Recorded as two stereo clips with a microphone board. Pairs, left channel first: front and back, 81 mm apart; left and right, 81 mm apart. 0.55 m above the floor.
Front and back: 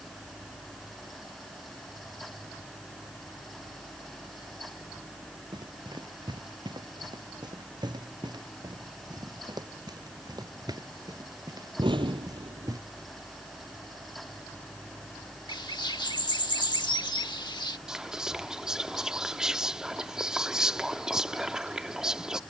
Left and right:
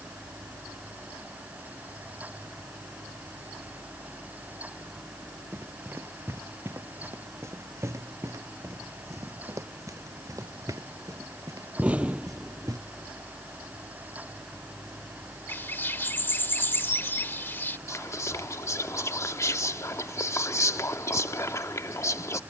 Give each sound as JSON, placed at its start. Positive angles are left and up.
{"t": 5.5, "sound": "running footsteps", "azimuth_deg": -150}
{"t": 11.8, "sound": "an explosion", "azimuth_deg": -165}
{"t": 15.5, "sound": "a bird", "azimuth_deg": 25}
{"t": 17.9, "sound": "whispering", "azimuth_deg": 105}